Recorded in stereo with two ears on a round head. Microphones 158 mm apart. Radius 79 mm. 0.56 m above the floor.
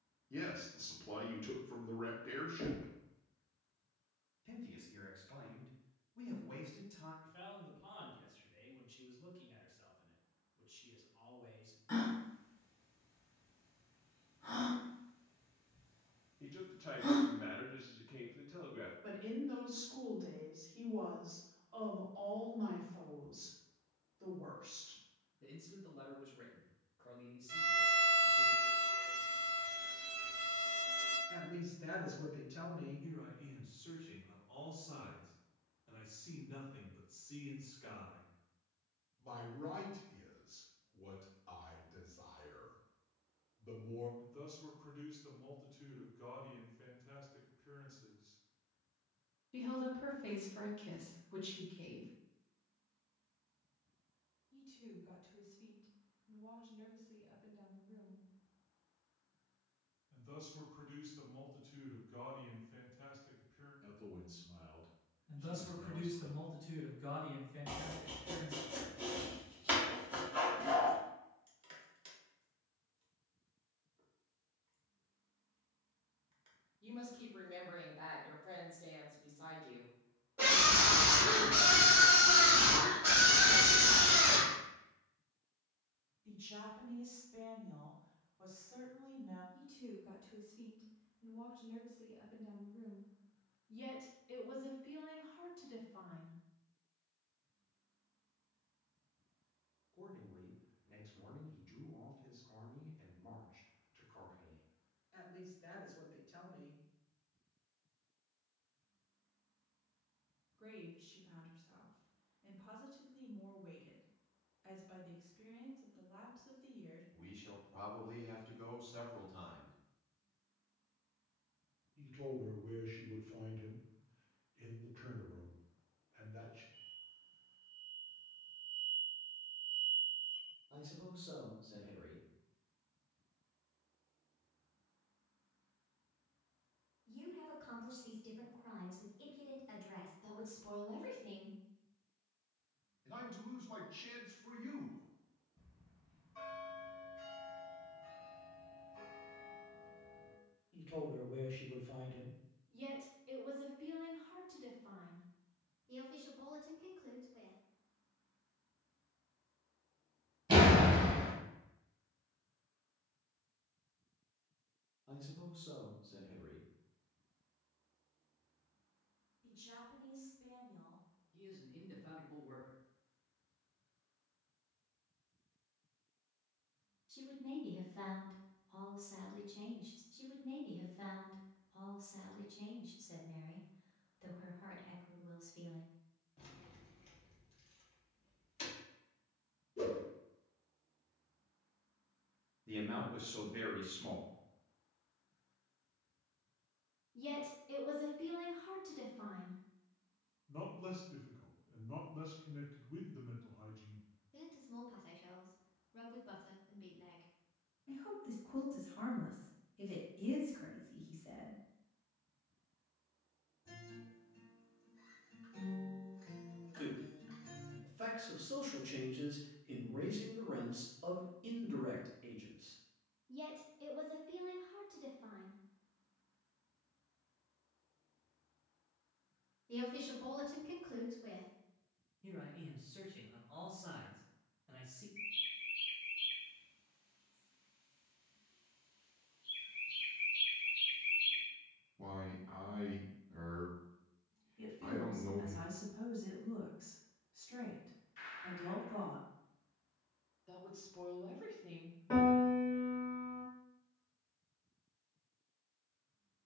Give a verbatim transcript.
Yes, the supply you took from the wrecked airship. Pentheus here exclaimed, "We have wasted time." We found the pond yesterday when she was looking at herself in it, which she has always done. He took the typewritten matter just as it came from the telegraph. But in those school days, he was, of all my foes, the worst. The instant the letter was written, Carlini seized it. At least that is what they tell me. Here I am searching on all sides, and I see nothing but sea and sky. My right is what I desire. The more and thus were produced a multitude of gaudy and fantastic appearances. She held up her face for a kiss, which he gave. He too got to his feet and walked nervously up and down the room. And thus were produced a multitude of gaudy and fantastic appearances. Ethelwyn smiled. And she thus were produced a multitude of gaudy and fantastic appearances. You must keep remembering that your friend stands beside you. The Japanese spaniel was certainly no... He too got to his feet and walked nervously up and down the room. Yet it was a feeling hard to define. Accordingly, next morning he drew off his army and marched to Carhain. At least that is what they tell me. Grave she found herself, and positively more weighted, as by the experience of the lapse of the years. We shall probably have to go several times. He told her where she would find him, in the Turner room, and that she... I suppose so, said Harry. You have accomplished these different crimes with impudent address. That would spoil everything. And I'm to lose my chance for you. He told her where she would find him. Yet it was a feeling hard to define. The official bulletin concludes with... I suppose so, said Harry. The Japanese spaniel. He is an indefatigable worker. She would maybe have found all sadly changed. She would maybe have found all sadly changed, said Mary, though her heart echoed Will's feeling. The amount was so very small. Yet it was a feeling hard to define. Not less difficult, and not less connected with the mental hygiene. Fill into small pâté shells, rub with butter, and beat leg. I hope this quilt is harmless. If it is crazy, he said. Two. Effects of social changes in raising the rents of indirect agents. Yet it was a feeling hard to define. The official bulletin concludes with... Here I am searching on all sides, and I see... Why, I, er, it feels, I don't know. As I suppose it looks, straight. Adult thought. That would spoil everything.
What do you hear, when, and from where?
0.3 s a man speaking: 10° left (ahead or behind), 0.6 m
2.6 s knocking: 65° left (ahead or behind), 1.1 m
4.5 s a man speaking: 30° left (ahead or behind), 0.8 m
7.2 s a man speaking: 10° left (ahead or behind), 1.6 m
11.9 s a gasp: 15° left (ahead or behind), 0.7 m
16.4 s a man speaking: 20° left (ahead or behind), 0.6 m
19.0 s a woman speaking: 25° right (ahead or behind), 1.2 m
25.4 s a man speaking: 40° left (ahead or behind), 0.9 m
27.5 s a violin: 65° right (ahead or behind), 0.5 m
31.3 s a woman speaking: 35° left (ahead or behind), 1.0 m
33.0 s a man speaking: 30° left (ahead or behind), 1.2 m
39.2 s a man speaking: 40° left (ahead or behind), 1.0 m
44.2 s a man speaking: centre (ahead or behind), 1.0 m
49.5 s a woman speaking: 30° left (ahead or behind), 0.9 m
54.5 s a woman speaking: 65° left (ahead or behind), 1.7 m
60.1 s a man speaking: 50° left (ahead or behind), 1.8 m
63.8 s a man speaking: 20° right (ahead or behind), 0.9 m
65.3 s a man speaking: 65° left (ahead or behind), 1.8 m
67.7 s chopping: 10° right (ahead or behind), 0.6 m
71.5 s crushing: 30° right (ahead or behind), 0.5 m
76.8 s a woman speaking: 25° left (ahead or behind), 1.3 m
80.4 s a scream: 10° right (ahead or behind), 1.0 m
86.2 s a woman speaking: 15° right (ahead or behind), 1.1 m
89.5 s a woman speaking: 45° left (ahead or behind), 1.4 m
93.7 s a woman speaking: 55° left (ahead or behind), 1.4 m
99.9 s a man speaking: 15° left (ahead or behind), 1.1 m
105.1 s a woman speaking: 20° left (ahead or behind), 1.4 m
110.6 s a woman speaking: centre (ahead or behind), 1.2 m
117.1 s a man speaking: 20° right (ahead or behind), 1.3 m
122.0 s a man speaking: 40° right (ahead or behind), 0.9 m
126.7 s an explosion: 10° left (ahead or behind), 1.1 m
130.7 s a man speaking: 25° right (ahead or behind), 1.1 m
137.1 s a woman speaking: 55° left (ahead or behind), 1.7 m
140.2 s a woman speaking: 65° left (ahead or behind), 1.7 m
143.1 s a man speaking: 25° left (ahead or behind), 1.0 m
145.6 s a bell: 15° left (ahead or behind), 1.1 m
150.7 s a man speaking: 35° left (ahead or behind), 1.0 m
152.7 s a woman speaking: 40° right (ahead or behind), 1.0 m
155.9 s a woman speaking: 20° right (ahead or behind), 1.1 m
160.5 s a door slam: 25° right (ahead or behind), 0.7 m
165.1 s a man speaking: centre (ahead or behind), 0.6 m
169.4 s a woman speaking: 55° left (ahead or behind), 1.6 m
171.3 s a man speaking: 40° left (ahead or behind), 1.1 m
177.1 s a woman speaking: 5° right (ahead or behind), 1.5 m
180.1 s a woman speaking: 40° left (ahead or behind), 1.4 m
186.4 s keys jangling: 30° left (ahead or behind), 0.6 m
189.8 s a whoosh: 35° left (ahead or behind), 0.7 m
192.7 s a man speaking: 10° right (ahead or behind), 0.6 m
197.2 s a woman speaking: 20° left (ahead or behind), 0.8 m
200.5 s a man speaking: 20° left (ahead or behind), 0.7 m
204.3 s a woman speaking: 30° left (ahead or behind), 0.7 m
207.9 s a woman speaking: 35° left (ahead or behind), 1.1 m
213.7 s a guitar: 20° left (ahead or behind), 1.8 m
216.8 s a man speaking: 40° right (ahead or behind), 0.7 m
223.3 s a woman speaking: 25° right (ahead or behind), 0.8 m
229.7 s a woman speaking: 10° left (ahead or behind), 1.2 m
232.2 s a man speaking: 10° right (ahead or behind), 0.9 m
235.2 s a bird: 25° left (ahead or behind), 1.7 m
242.0 s a man speaking: 20° right (ahead or behind), 1.0 m
244.6 s a woman speaking: 45° left (ahead or behind), 1.8 m
248.2 s a gunshot: 45° left (ahead or behind), 1.3 m
250.5 s a woman speaking: 5° left (ahead or behind), 0.9 m
252.1 s a piano: 20° left (ahead or behind), 0.7 m